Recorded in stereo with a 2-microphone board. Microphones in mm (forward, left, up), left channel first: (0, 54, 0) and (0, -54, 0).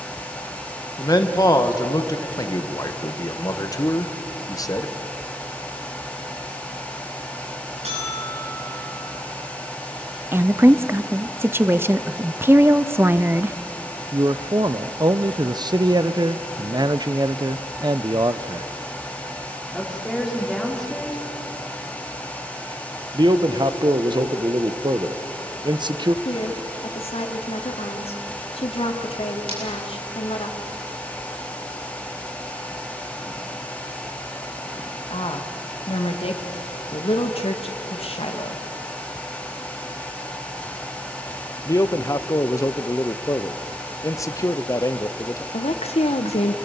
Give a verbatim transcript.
The men paused and looked at "My good wife will be a mother to her," he said. And the prince got the situation of imperial swineherd. You are formal only to the city editor, the managing editor, and the auditor. Upstairs and downstairs? The open half door was opened a little further. Then secure here, at the side with metal bands. She dropped the tray with a crash and let off. Ah, murmured Dick, the little church of Shiloh. The open half door was opened a little further, then secured at that angle for the Alexiads in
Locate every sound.
1.0 s a man speaking: 35° left (ahead or behind), 1.5 m
2.4 s a man speaking: 35° left (ahead or behind), 1.3 m
7.8 s a buzzer: 80° right, 10 m
10.3 s a woman speaking: 20° right (ahead or behind), 0.7 m
14.1 s a man speaking: 40° right (ahead or behind), 0.5 m
19.7 s a woman speaking: 5° right (ahead or behind), 4.5 m
23.1 s a man speaking: 45° right (ahead or behind), 1.1 m
26.2 s a woman speaking: 65° left (ahead or behind), 2.5 m
29.5 s breaking glass: 70° right (ahead or behind), 7.5 m
35.1 s a woman speaking: 65° left (ahead or behind), 1.5 m
41.6 s a man speaking: 30° left (ahead or behind), 0.6 m
45.5 s a woman speaking: 75° left (ahead or behind), 1.1 m